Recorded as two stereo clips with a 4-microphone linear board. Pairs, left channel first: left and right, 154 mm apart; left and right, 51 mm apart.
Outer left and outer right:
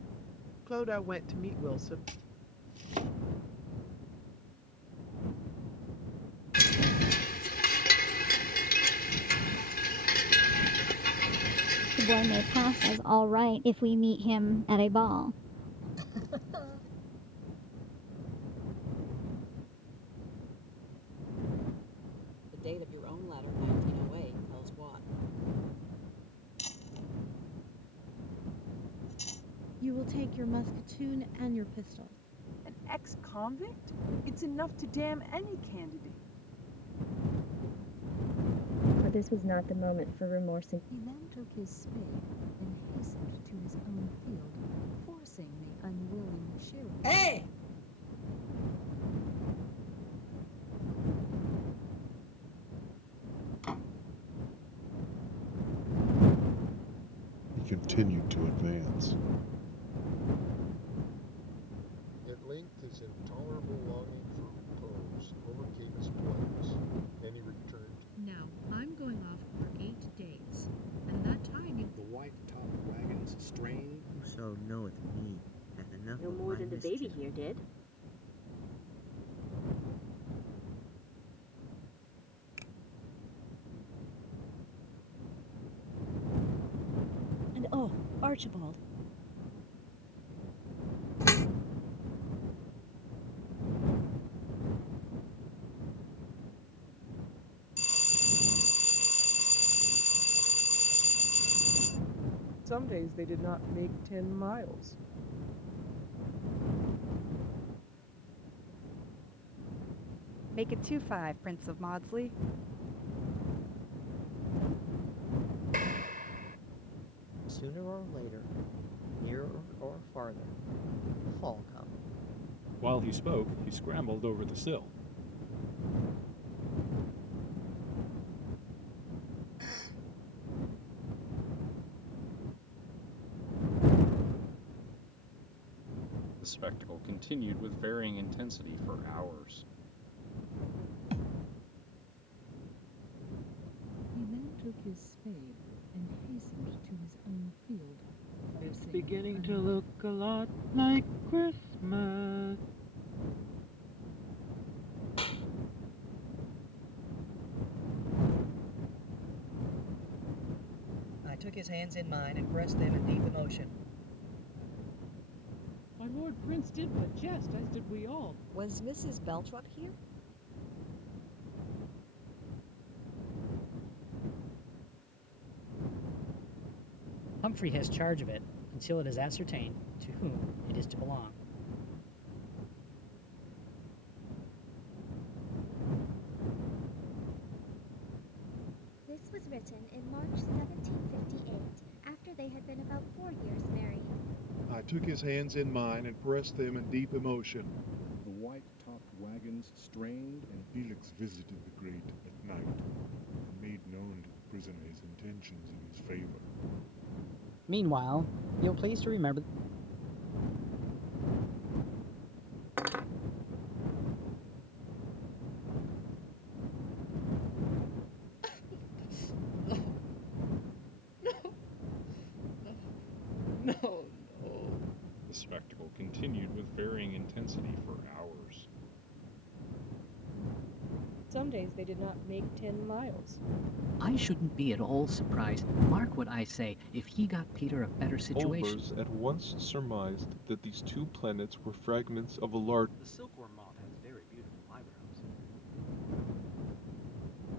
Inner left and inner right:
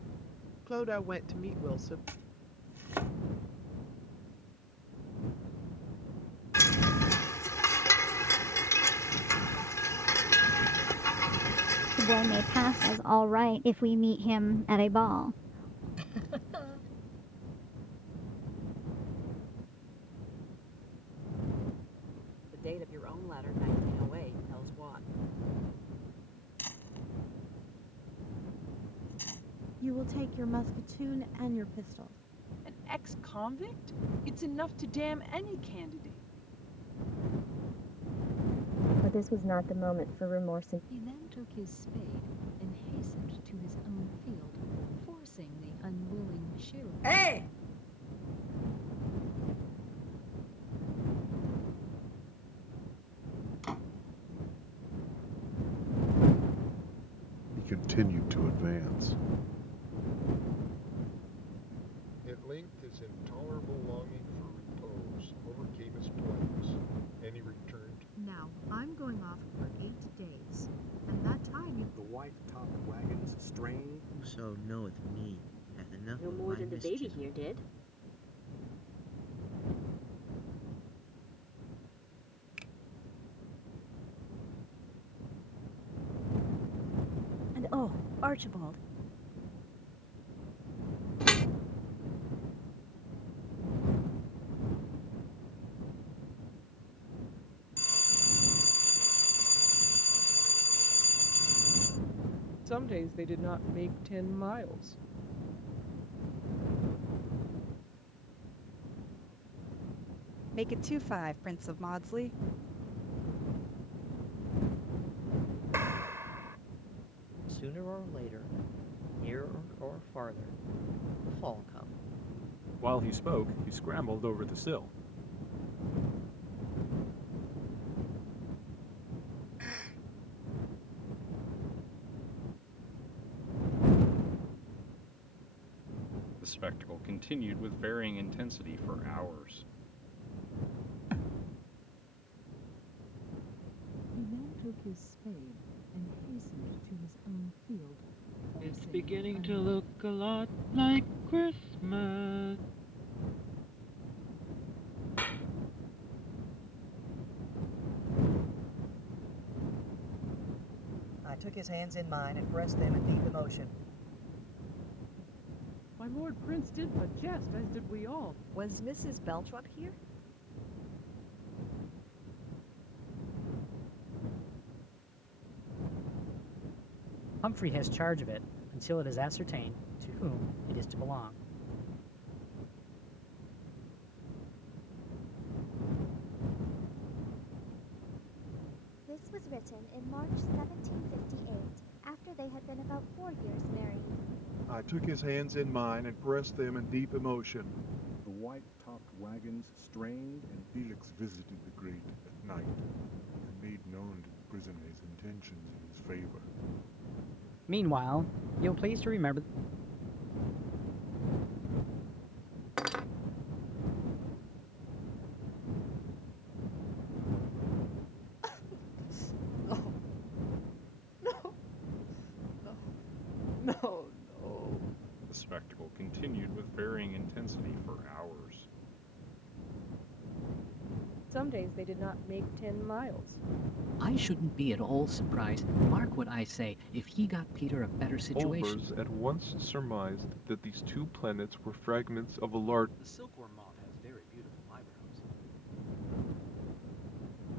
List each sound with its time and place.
0.7 s a woman speaking: 5° right (ahead or behind)
2.1 s chopping: 50° right (ahead or behind)
6.5 s a chime: 85° left
12.0 s a woman speaking: 35° right (ahead or behind)
16.0 s a giggle: 25° right (ahead or behind)
22.5 s a woman speaking: 40° right (ahead or behind)
26.6 s crumpling: 45° left (ahead or behind)
29.8 s a woman speaking: 70° right (ahead or behind)
32.6 s a woman speaking: 15° left (ahead or behind)
39.0 s a woman speaking: 75° left (ahead or behind)
40.9 s a woman speaking: 20° left (ahead or behind)
47.0 s a shout: 40° left (ahead or behind)
53.6 s a door slam: 5° left (ahead or behind)
57.6 s a man speaking: 45° right (ahead or behind)
62.2 s a man speaking: 30° right (ahead or behind)
68.2 s a woman speaking: 75° right (ahead or behind)
72.0 s a man speaking: 70° right (ahead or behind)
74.1 s a man speaking: 15° left (ahead or behind)
76.2 s a woman speaking: 10° left (ahead or behind)
82.6 s a finger snap: 20° right (ahead or behind)
87.5 s a woman speaking: 45° right (ahead or behind)
91.2 s dripping: 20° left (ahead or behind)
97.8 s a bell: 45° left (ahead or behind)
102.7 s a woman speaking: 20° right (ahead or behind)
110.5 s a woman speaking: 10° right (ahead or behind)
115.7 s a clap: 60° right (ahead or behind)
117.5 s a man speaking: 25° left (ahead or behind)
122.8 s a man speaking: 50° right (ahead or behind)
129.6 s a cough: 30° right (ahead or behind)
136.4 s a man speaking: 30° right (ahead or behind)
141.1 s a thud: 45° right (ahead or behind)
144.2 s a woman speaking: 80° right
148.6 s singing: 20° right (ahead or behind)
155.2 s a clap: 40° left (ahead or behind)
161.2 s a man speaking: 85° right
166.0 s a woman speaking: 50° left (ahead or behind)
168.6 s a woman speaking: 35° right (ahead or behind)
177.4 s a man speaking: 60° left (ahead or behind)
189.1 s a woman speaking: 80° left
194.7 s a man speaking: 65° right (ahead or behind)
198.2 s a man speaking: 70° left (ahead or behind)
200.7 s a man speaking: 65° right (ahead or behind)
207.7 s a man speaking: 30° right (ahead or behind)
212.8 s cutlery clinking: 15° right (ahead or behind)
218.4 s crying: 65° left (ahead or behind)
225.3 s a man speaking: 55° right (ahead or behind)
231.3 s a woman speaking: 45° right (ahead or behind)
234.0 s a man speaking: centre (ahead or behind)
238.3 s a man speaking: 40° right (ahead or behind)
243.0 s a man speaking: 5° left (ahead or behind)